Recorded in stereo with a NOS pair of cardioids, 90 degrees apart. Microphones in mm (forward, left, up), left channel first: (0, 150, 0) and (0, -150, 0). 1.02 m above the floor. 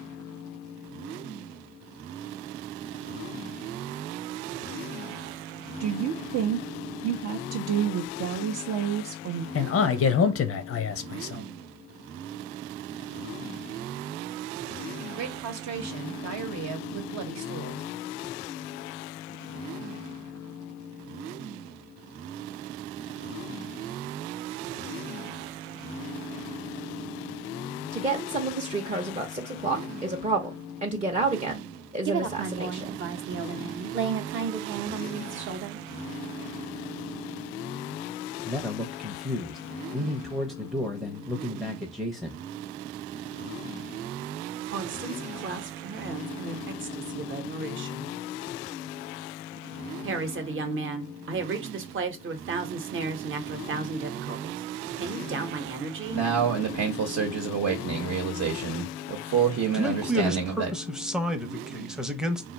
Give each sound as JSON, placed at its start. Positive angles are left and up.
{"t": 5.8, "sound": "a woman speaking", "azimuth_deg": -60, "distance_m": 0.5}
{"t": 9.6, "sound": "a man speaking", "azimuth_deg": 50, "distance_m": 0.5}
{"t": 15.2, "sound": "a woman speaking", "azimuth_deg": -65, "distance_m": 0.9}
{"t": 27.9, "sound": "a woman speaking", "azimuth_deg": -25, "distance_m": 0.6}
{"t": 32.0, "sound": "a woman speaking", "azimuth_deg": -40, "distance_m": 0.7}
{"t": 38.5, "sound": "a man speaking", "azimuth_deg": 0, "distance_m": 0.5}
{"t": 44.7, "sound": "a woman speaking", "azimuth_deg": -40, "distance_m": 0.8}
{"t": 50.0, "sound": "a woman speaking", "azimuth_deg": -45, "distance_m": 0.8}
{"t": 56.1, "sound": "a man speaking", "azimuth_deg": -65, "distance_m": 0.9}
{"t": 59.7, "sound": "a man speaking", "azimuth_deg": 0, "distance_m": 0.6}